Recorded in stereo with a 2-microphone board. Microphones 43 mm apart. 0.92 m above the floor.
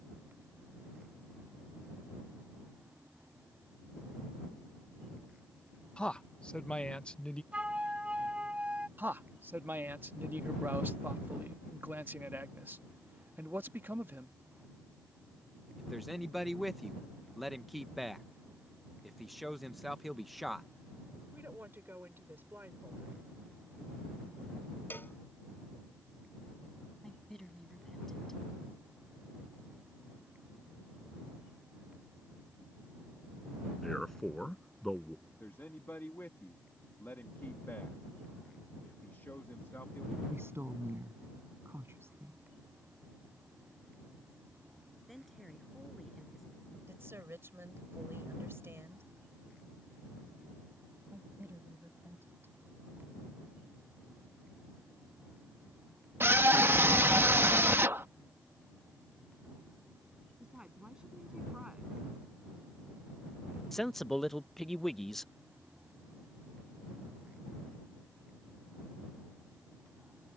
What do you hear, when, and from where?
6.0 s a man speaking: 25° left (ahead or behind)
7.5 s a flute: 30° right (ahead or behind)
9.0 s a man speaking: 55° right (ahead or behind)
15.8 s a man speaking: centre (ahead or behind)
21.3 s a woman speaking: 60° right (ahead or behind)
24.9 s a cowbell: 55° left (ahead or behind)
27.0 s a woman speaking: 10° left (ahead or behind)
33.8 s a man speaking: 10° left (ahead or behind)
35.3 s a man speaking: 65° left (ahead or behind)
40.3 s a woman speaking: 80° right
45.1 s a woman speaking: centre (ahead or behind)
46.9 s a woman speaking: 85° right
51.1 s a woman speaking: 80° right
56.2 s a scream: 70° right (ahead or behind)
60.4 s a woman speaking: 20° right (ahead or behind)
63.7 s a man speaking: 5° left (ahead or behind)